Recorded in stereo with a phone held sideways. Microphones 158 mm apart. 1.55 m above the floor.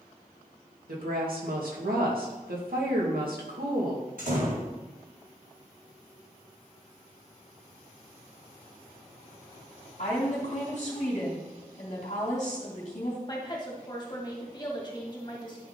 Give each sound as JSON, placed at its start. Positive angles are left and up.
{"t": 0.9, "sound": "a woman speaking", "side_deg": -85, "distance_m": 2.0}
{"t": 4.2, "sound": "a door slam", "side_deg": -70, "distance_m": 3.0}
{"t": 10.0, "sound": "a woman speaking", "side_deg": 60, "distance_m": 3.0}
{"t": 13.3, "sound": "a woman speaking", "side_deg": 30, "distance_m": 2.0}